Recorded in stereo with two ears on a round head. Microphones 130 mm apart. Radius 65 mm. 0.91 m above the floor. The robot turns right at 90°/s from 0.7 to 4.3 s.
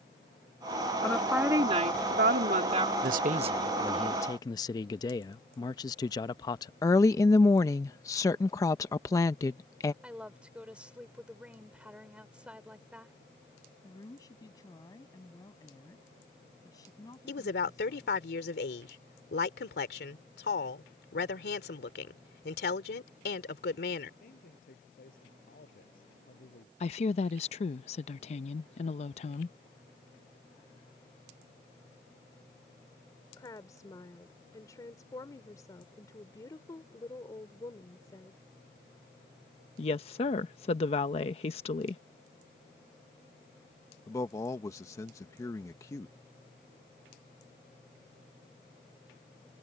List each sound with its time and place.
1.0 s a woman speaking: 160° left; by 2.9 s 30° right
3.0 s a man speaking: 85° right; by 6.7 s 30° left
6.8 s a woman speaking: 20° left (ahead or behind)
10.0 s a woman speaking: 10° right (ahead or behind)
13.8 s a woman speaking: 25° left (ahead or behind)
17.3 s a woman speaking: 80° left
24.2 s a man speaking: 65° left (ahead or behind)
26.8 s a woman speaking: 45° left (ahead or behind)
33.4 s a woman speaking: 25° left (ahead or behind)
39.8 s a woman speaking: 45° left (ahead or behind)
44.1 s a man speaking: 20° left (ahead or behind)